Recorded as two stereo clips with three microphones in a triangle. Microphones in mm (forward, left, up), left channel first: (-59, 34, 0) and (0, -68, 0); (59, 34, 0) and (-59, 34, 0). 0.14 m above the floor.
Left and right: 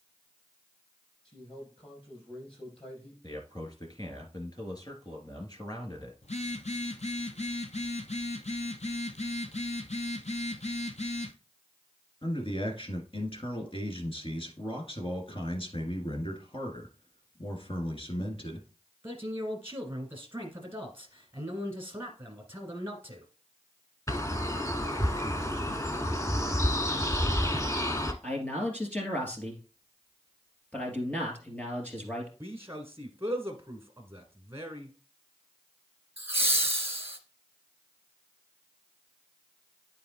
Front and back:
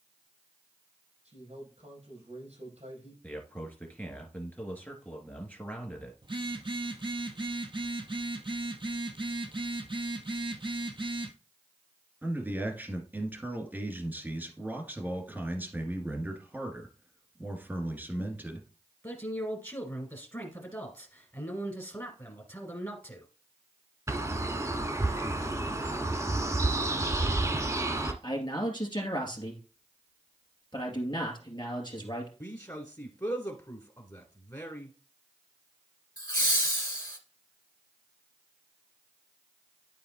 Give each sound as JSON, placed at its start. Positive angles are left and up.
{"t": 1.2, "sound": "a man speaking", "azimuth_deg": 160, "distance_m": 6.5}
{"t": 3.2, "sound": "a man speaking", "azimuth_deg": 75, "distance_m": 1.9}
{"t": 6.2, "sound": "a phone buzzing", "azimuth_deg": 135, "distance_m": 0.8}
{"t": 12.2, "sound": "a man speaking", "azimuth_deg": 110, "distance_m": 1.9}
{"t": 19.0, "sound": "a man speaking", "azimuth_deg": -25, "distance_m": 1.4}
{"t": 24.1, "sound": "a bird", "azimuth_deg": 155, "distance_m": 0.9}
{"t": 28.2, "sound": "a man speaking", "azimuth_deg": 45, "distance_m": 2.5}
{"t": 32.4, "sound": "a man speaking", "azimuth_deg": -20, "distance_m": 1.1}
{"t": 36.2, "sound": "laughter", "azimuth_deg": -5, "distance_m": 1.6}